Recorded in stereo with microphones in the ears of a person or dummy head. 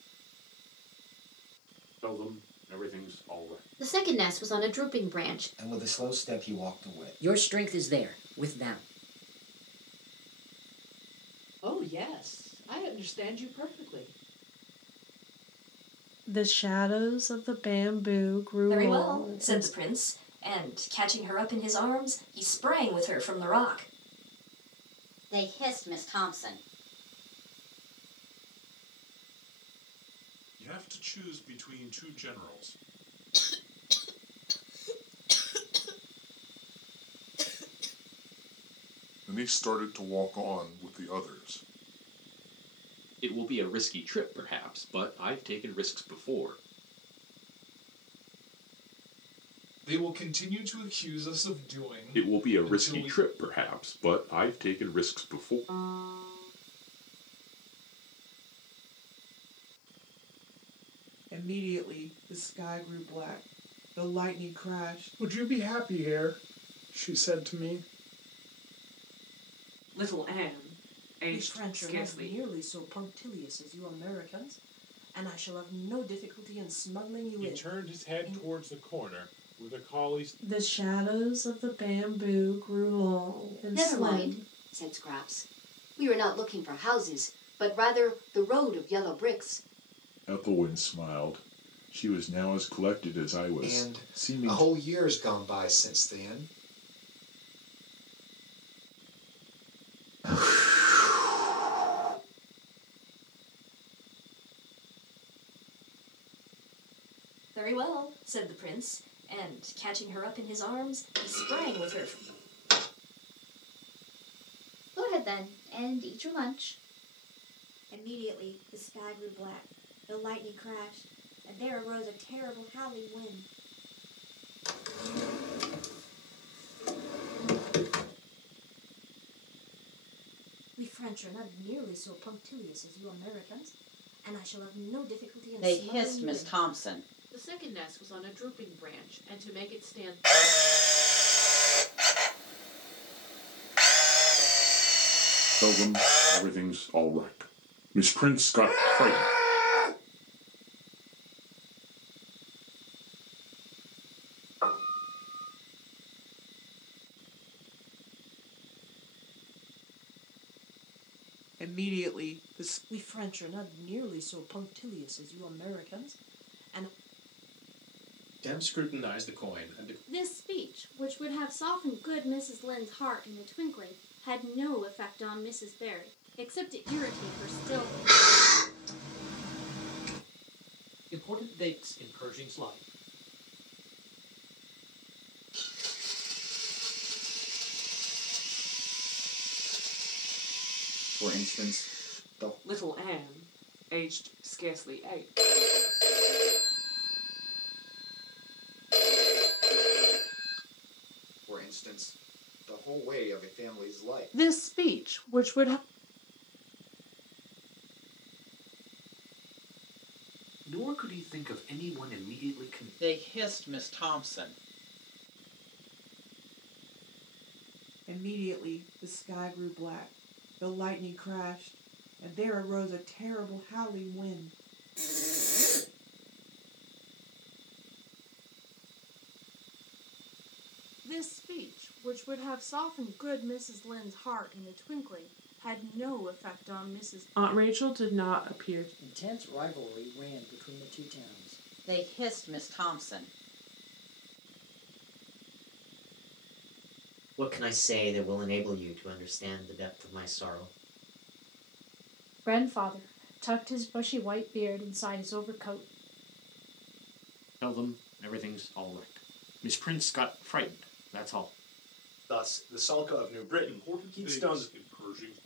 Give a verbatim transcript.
Tell them everything's all right. The second nest was on a drooping branch. And with a slow step, he walked away. Your strength is there, with them. Oh, yes. I understand you perfectly. The shadows of the bamboo grew Very well, long. Said the prince, and catching her up in his arms, he sprang with her from the rock. They hissed Miss Thompson. You have to choose between two generals. And he started to walk on with the others. It will be a risky trip, perhaps, but I've taken risks before. They will continue to accuse us of doing... It will be a risky we... trip, perhaps, but I've taken risks before. Immediately, the sky grew black. The lightning crashed. Would you be happy here? She said to me. Little Anne, aged French are not nearly so punctilious as you Americans, and I shall have no difficulty in smuggling you he in. He turned his head in... towards the corner, where the collies... The shadows of the bamboo grew long and Never slim. mind, said Scraps. We were not looking for houses, but rather the road of yellow bricks. Ethelwyn smiled. She was now as collected as I was. And seeming a whole year's gone by since then. Very well, said the prince, and catching her up in his arms, he sprang with her. Go ahead then, and eat your lunch. Immediately, the sky grew black. The lightning crashed, and there arose a terrible howling wind. We French are not nearly so punctilious as you Americans, and I shall have no difficulty in... They hissed Miss Thompson. The second nest was on a drooping branch, and to make it stand... Tell them everything's all right. Miss Prince got frightened. Immediately, this... We French are not nearly so punctilious as you Americans, and... Dem scrutinized the coin, and... De- this speech, which would have softened good Missus Lynde's heart in a twinkling, had no effect on Missus Barry, except to irritate her still. Important dates in Pershing's life. For instance, the little Anne, aged scarcely eight. For instance, the whole way of a family's life. This speech, which would have... Nor could he think of anyone immediately con- They hissed Miss Thompson. Immediately, the sky grew black. The lightning crashed, and there arose a terrible howling wind. This speech, which would have softened good Missus Lynde's heart in a twinkling, had no effect on Missus Aunt Rachel did not appear. Intense rivalry ran between the two towns. They hissed Miss Thompson. What can I say that will enable you to understand the depth of my sorrow? Grandfather tucked his bushy white beard inside his overcoat. Tell them everything's all right. Miss Prince got frightened, that's all. Thus, the Salka of New Britain, Keystone...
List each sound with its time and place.
2.0 s a man speaking: 25° right (ahead or behind), 2.5 m; by 3.6 s centre (ahead or behind), 1.8 m
3.8 s a woman speaking: 15° right (ahead or behind), 2 m
5.6 s a man speaking: 5° right (ahead or behind), 3 m
7.2 s a man speaking: 45° right (ahead or behind), 0.8 m
11.6 s a woman speaking: 30° right (ahead or behind), 3 m
16.3 s a woman speaking: 15° left (ahead or behind), 0.7 m
18.7 s a woman speaking: 20° right (ahead or behind), 3.5 m
25.3 s a woman speaking: 20° right (ahead or behind), 2.5 m
30.6 s a man speaking: 55° right (ahead or behind), 2.5 m
33.3 s a cough: 20° left (ahead or behind), 1.0 m
39.3 s a man speaking: centre (ahead or behind), 0.7 m
43.2 s a man speaking: 30° right (ahead or behind), 0.8 m
49.9 s a man speaking: 35° right (ahead or behind), 3 m
52.1 s a man speaking: 55° left (ahead or behind), 0.6 m
55.7 s a piano: 60° right (ahead or behind), 0.5 m
61.3 s a woman speaking: 30° right (ahead or behind), 1.3 m
65.2 s a man speaking: 30° right (ahead or behind), 2.5 m
70.0 s a woman speaking: 50° right (ahead or behind), 2.5 m
71.3 s a woman speaking: 15° right (ahead or behind), 1.3 m
77.4 s a man speaking: 5° left (ahead or behind), 3 m
80.4 s a woman speaking: 25° right (ahead or behind), 1.8 m
83.7 s a woman speaking: centre (ahead or behind), 3 m
90.3 s a man speaking: 35° left (ahead or behind), 0.6 m
93.6 s a man speaking: 30° right (ahead or behind), 3.5 m
100.2 s a whoosh: 25° right (ahead or behind), 0.9 m
107.5 s a woman speaking: 20° right (ahead or behind), 3.5 m
111.2 s a clunk: 55° right (ahead or behind), 1.8 m
115.0 s a woman speaking: 10° right (ahead or behind), 2.5 m
117.9 s a woman speaking: 30° right (ahead or behind), 1.9 m
124.7 s a drawer: 65° left (ahead or behind), 0.7 m
130.8 s a woman speaking: 60° right (ahead or behind), 1.3 m
135.6 s a woman speaking: 5° left (ahead or behind), 1.1 m
137.3 s a woman speaking: centre (ahead or behind), 3 m
140.2 s a camera shutter: 5° left (ahead or behind), 2.0 m
145.6 s a man speaking: 30° right (ahead or behind), 0.6 m
148.6 s a scream: 10° left (ahead or behind), 1.7 m
154.6 s a piano: 20° right (ahead or behind), 3 m
161.6 s a woman speaking: 5° left (ahead or behind), 0.6 m
162.9 s a woman speaking: 30° right (ahead or behind), 0.8 m
168.4 s a man speaking: 25° right (ahead or behind), 2 m
170.1 s a woman speaking: 35° left (ahead or behind), 0.7 m
176.9 s breathing: 40° right (ahead or behind), 3 m
181.1 s a man speaking: 25° left (ahead or behind), 2.5 m
185.5 s a blender: 30° right (ahead or behind), 3 m
191.2 s a man speaking: 15° right (ahead or behind), 1.1 m
192.7 s a woman speaking: 20° right (ahead or behind), 1.6 m
195.4 s a phone ringing: 25° left (ahead or behind), 1.1 m
201.5 s a man speaking: 35° right (ahead or behind), 2.5 m
204.3 s a woman speaking: 20° left (ahead or behind), 0.6 m
210.7 s a man speaking: 5° left (ahead or behind), 1.9 m
213.0 s a woman speaking: 35° right (ahead or behind), 1.5 m
218.1 s a woman speaking: 35° right (ahead or behind), 1.0 m
225.0 s a zipper: centre (ahead or behind), 1.4 m
231.1 s a woman speaking: 10° right (ahead or behind), 1.0 m
237.4 s a woman speaking: 60° right (ahead or behind), 0.6 m
239.0 s a man speaking: 35° left (ahead or behind), 0.7 m
241.9 s a woman speaking: 15° right (ahead or behind), 0.8 m
247.4 s a man speaking: 45° right (ahead or behind), 2.0 m
252.5 s a woman speaking: 15° right (ahead or behind), 1.1 m
257.6 s a man speaking: 45° left (ahead or behind), 0.9 m
262.3 s a man speaking: 5° right (ahead or behind), 3 m
263.7 s a man speaking: 5° right (ahead or behind), 2.5 m